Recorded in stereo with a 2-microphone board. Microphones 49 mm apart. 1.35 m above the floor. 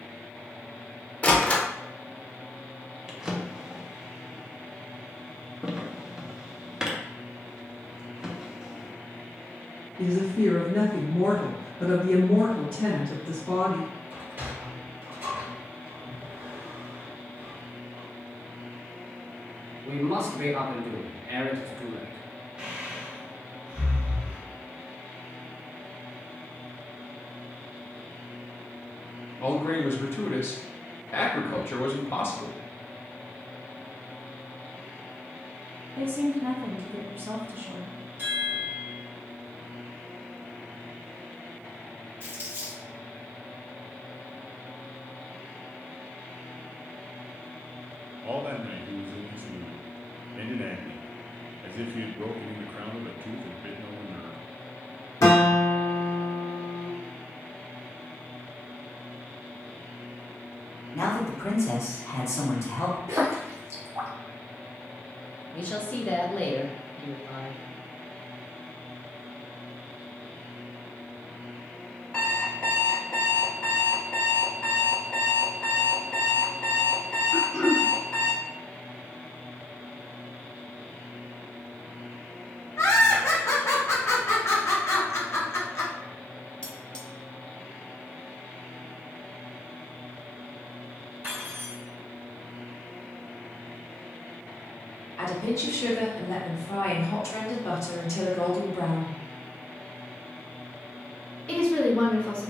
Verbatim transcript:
It is a fear of nothing mortal, but of the immortal tenant of this body. We must break up and do it, ere it is too late. All grain was gratuitous. Agriculture was impossible. It seemed nothing to get yourself to shore. All that night he was in his room, and in agony, as if he had broken in the crown of a tooth and bitten on the nerve. Now that the princess had someone to help... We shall see that later, he replied. Add a pinch of sugar and let them fry in hot rendered butter until a golden brown. It is really wonderful.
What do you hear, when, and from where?
1.2 s a door slam: 25° left (ahead or behind), 0.5 m
3.1 s a drawer: 15° right (ahead or behind), 0.5 m
10.0 s a woman speaking: 25° left (ahead or behind), 1.0 m
14.1 s a sliding door: 45° right (ahead or behind), 1.6 m
19.9 s a man speaking: 60° right (ahead or behind), 1.4 m
22.6 s breathing: 20° right (ahead or behind), 1.1 m
29.4 s a man speaking: 50° left (ahead or behind), 0.8 m
36.0 s a woman speaking: 45° right (ahead or behind), 0.7 m
38.2 s a chime: 45° right (ahead or behind), 1.5 m
42.2 s crumpling: 45° right (ahead or behind), 1.6 m
48.2 s a man speaking: 40° right (ahead or behind), 0.5 m
55.2 s a guitar: 85° left, 0.9 m
60.9 s a man speaking: 65° left (ahead or behind), 0.9 m
63.1 s a splash: 70° right (ahead or behind), 0.8 m
65.5 s a woman speaking: 35° left (ahead or behind), 0.7 m
72.1 s an alarm clock: 25° left (ahead or behind), 1.1 m
77.3 s throat clearing: 50° left (ahead or behind), 0.9 m
82.8 s laughter: 70° left (ahead or behind), 1.0 m
86.6 s cutlery clinking: 20° left (ahead or behind), 0.7 m
91.2 s cutlery clinking: 35° right (ahead or behind), 1.7 m
95.2 s a woman speaking: 70° left (ahead or behind), 0.9 m
101.5 s a woman speaking: 25° left (ahead or behind), 0.8 m